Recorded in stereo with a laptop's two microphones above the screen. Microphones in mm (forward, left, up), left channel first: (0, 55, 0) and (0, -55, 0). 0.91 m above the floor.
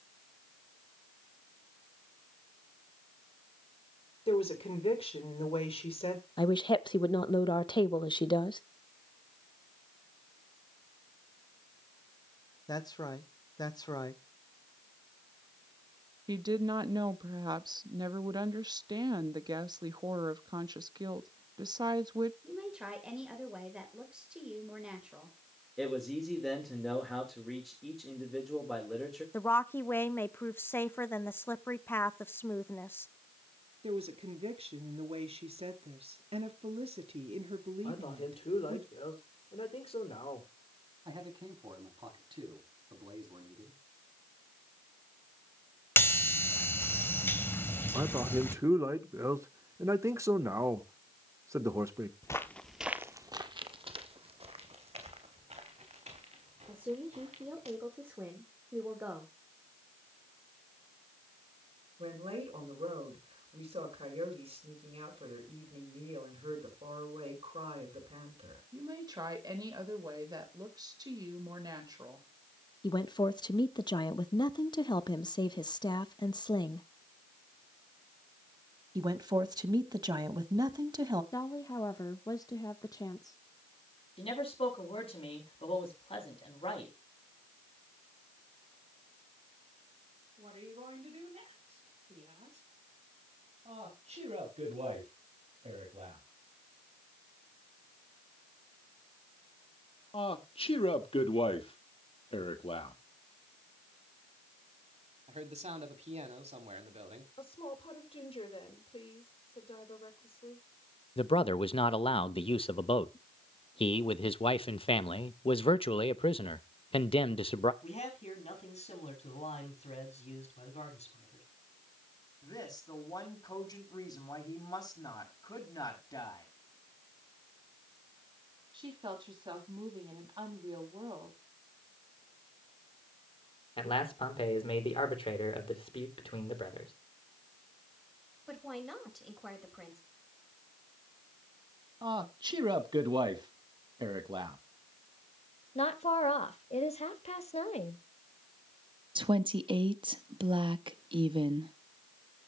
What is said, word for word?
There was a conviction in the way she said, "I wish Hepsy would not load our table as she does." That's right, that's right. He did not know, perhaps, never would understand the ghastly horror of conscious guilt, besides which... You may try any other way that looks to you more natural. It was easy then to know how to reach each individual by literature. The rocky way may prove safer than the slippery path of smoothness. There was a conviction in the way she said this, and a felicity in her belief. I thought him too like Bill, and I think so now. I had a tin for it in my pocket too, for blaze were needed. I thought him too light built, and I think so now, said the horsebreak. As soon as you feel able to swim, we will go. When late on the road, we saw coyotes sneaking out for their evening meal and heard the faraway cry of the panther. You may try any other way that looks to you more natural. He went forth to meet the giant with nothing to help him save his staff and sling. He went forth to meet the giant with nothing to help. Dolly, however, was to have the chance. He never spoke a word to me but what was pleasant and right. What are you going to do next? He asked. Ah, oh, cheer up, good wife, Eric laughed. Ah, oh, cheer up, good wife, Eric laughed. I heard the sound of a piano somewhere in the building. A small pot of ginger, then, please, said Diva recklessly. The brother was not allowed the use of a boat. He, with his wife and family, was virtually a prisoner, condemned to sobriety. We have here nothing similar to the line threads used by the gardensmithers. This the one cogent reason why he must not, could not die. She felt herself moving in an unreal world. At last Pompey is made the arbitrator of the dispute between the brothers. But why not? Inquired the prince. Ah, cheer up, good wife, Eric laughed. Not far off. It is half past nine. Twenty-eight black even.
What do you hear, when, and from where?
4.3 s a woman speaking: 60° left (ahead or behind), 3 m
6.4 s a woman speaking: 45° left (ahead or behind), 0.6 m
12.7 s a man speaking: 35° left (ahead or behind), 1.0 m
16.3 s a woman speaking: 40° right (ahead or behind), 0.8 m
22.4 s a woman speaking: 5° right (ahead or behind), 3.5 m
25.8 s a man speaking: centre (ahead or behind), 3.5 m
29.3 s a woman speaking: 20° left (ahead or behind), 0.8 m
33.8 s a woman speaking: 65° right (ahead or behind), 1.6 m
37.8 s a man speaking: 60° left (ahead or behind), 3 m
41.0 s a man speaking: 45° right (ahead or behind), 6 m
46.0 s a chime: 20° left (ahead or behind), 1.1 m
47.9 s a man speaking: 25° right (ahead or behind), 0.9 m
52.2 s footsteps: 30° left (ahead or behind), 1.0 m; by 57.7 s 80° right, 5 m
56.7 s a woman speaking: 20° right (ahead or behind), 2.5 m
62.0 s a woman speaking: 60° right (ahead or behind), 10 m
68.7 s a woman speaking: 35° right (ahead or behind), 4 m
72.8 s a woman speaking: 40° left (ahead or behind), 0.8 m
79.0 s a woman speaking: 40° right (ahead or behind), 0.9 m
81.3 s a woman speaking: 35° left (ahead or behind), 1.0 m
84.2 s a man speaking: 60° left (ahead or behind), 6 m
90.4 s a woman speaking: 70° right (ahead or behind), 8 m
93.7 s a man speaking: 75° right (ahead or behind), 5.5 m
100.1 s a man speaking: 60° left (ahead or behind), 1.4 m
105.3 s a man speaking: 80° right, 2.5 m
107.4 s a woman speaking: 55° left (ahead or behind), 4.5 m
111.2 s a man speaking: 55° left (ahead or behind), 0.6 m
117.8 s a man speaking: 80° left, 5.5 m
122.4 s a woman speaking: 35° left (ahead or behind), 8 m
128.7 s a woman speaking: 45° right (ahead or behind), 6 m
133.8 s a man speaking: 55° left (ahead or behind), 3.5 m
138.5 s a woman speaking: centre (ahead or behind), 5 m
142.0 s a man speaking: 45° right (ahead or behind), 1.1 m
145.8 s a woman speaking: 75° left (ahead or behind), 1.1 m
149.2 s a woman speaking: 45° right (ahead or behind), 0.8 m